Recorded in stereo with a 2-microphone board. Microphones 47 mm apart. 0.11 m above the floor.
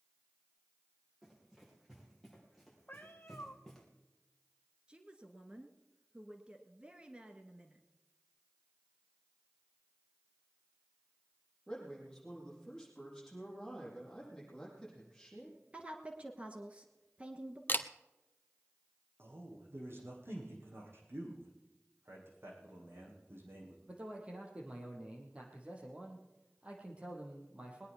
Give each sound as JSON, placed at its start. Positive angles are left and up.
{"t": 1.2, "sound": "running footsteps", "side_deg": -5, "distance_m": 7.5}
{"t": 2.9, "sound": "a cat meowing", "side_deg": 40, "distance_m": 1.2}
{"t": 4.9, "sound": "a woman speaking", "side_deg": -20, "distance_m": 1.5}
{"t": 11.7, "sound": "a man speaking", "side_deg": 15, "distance_m": 5.5}
{"t": 15.7, "sound": "a woman speaking", "side_deg": -25, "distance_m": 1.4}
{"t": 17.7, "sound": "a camera shutter", "side_deg": 40, "distance_m": 0.6}
{"t": 19.2, "sound": "a man speaking", "side_deg": -50, "distance_m": 4.5}
{"t": 23.9, "sound": "a man speaking", "side_deg": -25, "distance_m": 3.5}